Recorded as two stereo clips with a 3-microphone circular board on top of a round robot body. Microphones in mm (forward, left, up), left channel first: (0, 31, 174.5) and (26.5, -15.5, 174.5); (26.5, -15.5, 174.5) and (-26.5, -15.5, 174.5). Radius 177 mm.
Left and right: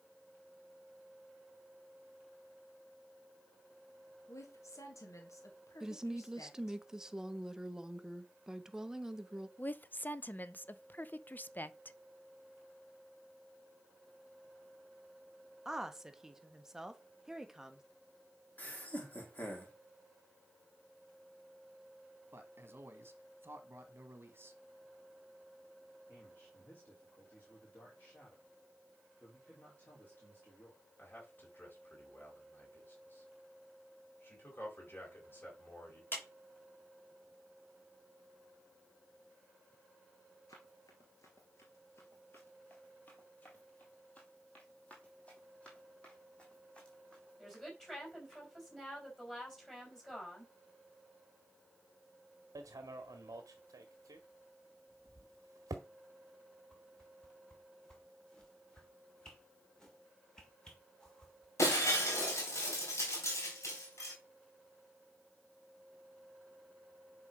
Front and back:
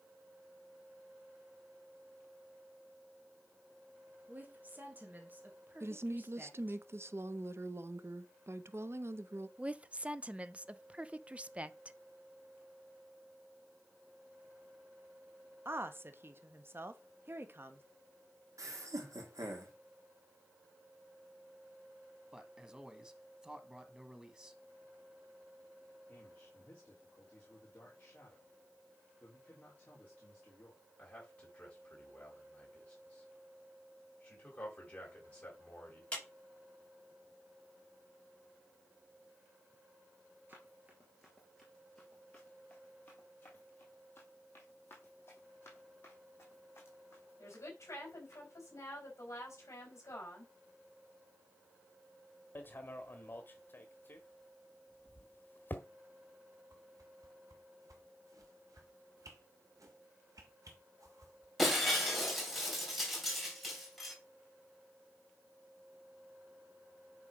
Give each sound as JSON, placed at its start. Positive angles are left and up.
{"t": 4.3, "sound": "a woman speaking", "azimuth_deg": 125, "distance_m": 1.8}
{"t": 5.8, "sound": "a woman speaking", "azimuth_deg": -140, "distance_m": 0.7}
{"t": 9.6, "sound": "a woman speaking", "azimuth_deg": 130, "distance_m": 0.8}
{"t": 15.7, "sound": "a woman speaking", "azimuth_deg": -140, "distance_m": 1.1}
{"t": 18.6, "sound": "laughter", "azimuth_deg": 180, "distance_m": 3.0}
{"t": 22.3, "sound": "a man speaking", "azimuth_deg": -105, "distance_m": 1.6}
{"t": 26.1, "sound": "a man speaking", "azimuth_deg": 60, "distance_m": 3.0}
{"t": 31.0, "sound": "a man speaking", "azimuth_deg": 65, "distance_m": 4.5}
{"t": 36.1, "sound": "a clap", "azimuth_deg": 70, "distance_m": 4.5}
{"t": 40.5, "sound": "running footsteps", "azimuth_deg": 125, "distance_m": 1.1}
{"t": 47.4, "sound": "a woman speaking", "azimuth_deg": 35, "distance_m": 4.0}
{"t": 52.5, "sound": "hammering", "azimuth_deg": -55, "distance_m": 0.9}
{"t": 56.7, "sound": "a whoosh", "azimuth_deg": -165, "distance_m": 1.6}
{"t": 61.6, "sound": "breaking glass", "azimuth_deg": 90, "distance_m": 3.0}